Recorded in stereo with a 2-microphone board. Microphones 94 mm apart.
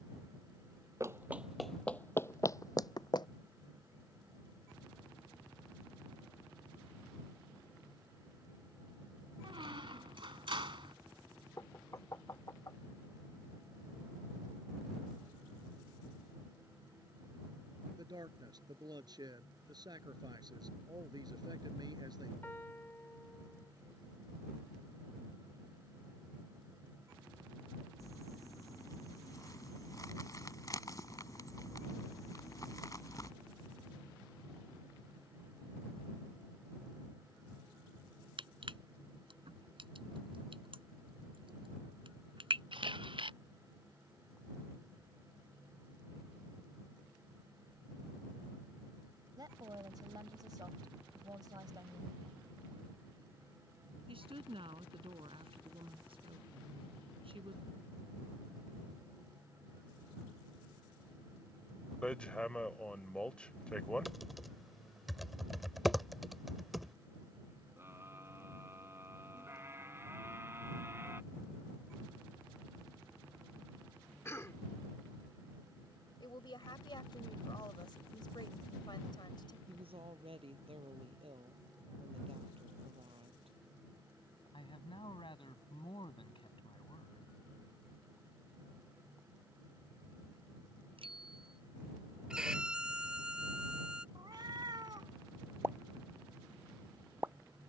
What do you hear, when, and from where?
1.0 s running footsteps: 35° right (ahead or behind); by 3.3 s 50° left (ahead or behind)
9.4 s a squeak: 65° right (ahead or behind)
11.6 s knocking: 40° left (ahead or behind)
17.9 s a man speaking: 45° right (ahead or behind)
22.4 s a piano: 20° left (ahead or behind)
28.0 s crumpling: 40° left (ahead or behind)
38.4 s crushing: 65° right (ahead or behind)
42.7 s a camera shutter: 65° right (ahead or behind)
49.4 s a woman speaking: 45° right (ahead or behind)
54.1 s a woman speaking: 75° right (ahead or behind)
62.0 s hammering: 10° left (ahead or behind)
64.0 s typing on a keyboard: centre (ahead or behind)
67.8 s a scream: 25° right (ahead or behind)
74.2 s a cough: 30° left (ahead or behind)
76.2 s a woman speaking: 55° left (ahead or behind)
79.7 s a woman speaking: 85° right
84.5 s a man speaking: 65° left (ahead or behind)
91.0 s a bicycle bell: 70° right (ahead or behind)
92.3 s a violin: 10° right (ahead or behind)
94.2 s a cat meowing: 50° right (ahead or behind)
95.6 s a pop: 25° right (ahead or behind)